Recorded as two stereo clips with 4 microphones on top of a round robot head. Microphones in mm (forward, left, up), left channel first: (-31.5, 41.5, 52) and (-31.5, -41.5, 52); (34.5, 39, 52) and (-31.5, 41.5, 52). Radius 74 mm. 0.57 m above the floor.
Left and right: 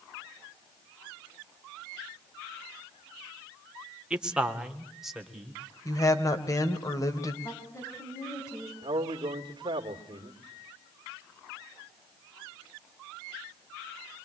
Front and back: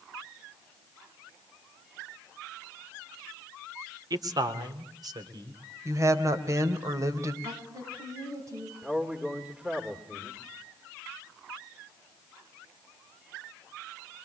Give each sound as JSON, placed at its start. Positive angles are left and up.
{"t": 4.1, "sound": "a man speaking", "azimuth_deg": -170, "distance_m": 2.0}
{"t": 5.8, "sound": "a woman speaking", "azimuth_deg": 135, "distance_m": 2.5}
{"t": 7.4, "sound": "a woman speaking", "azimuth_deg": 145, "distance_m": 5.5}
{"t": 8.8, "sound": "a man speaking", "azimuth_deg": -110, "distance_m": 2.0}